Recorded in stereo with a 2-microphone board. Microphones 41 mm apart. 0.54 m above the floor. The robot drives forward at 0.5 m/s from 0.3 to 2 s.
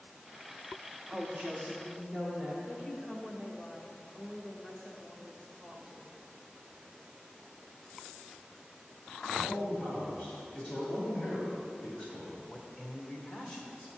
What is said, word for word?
Oh, Joseph, you know that. If you come when they like, only they must have wanted to talk to you. All ours. It's our own error, he exclaimed. What envy passions?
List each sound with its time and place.
1.1 s a woman speaking: 25° right (ahead or behind), 1.2 m
2.7 s a woman speaking: 20° right (ahead or behind), 1.2 m
9.3 s a man speaking: 10° right (ahead or behind), 3.5 m
12.5 s a man speaking: 5° left (ahead or behind), 2 m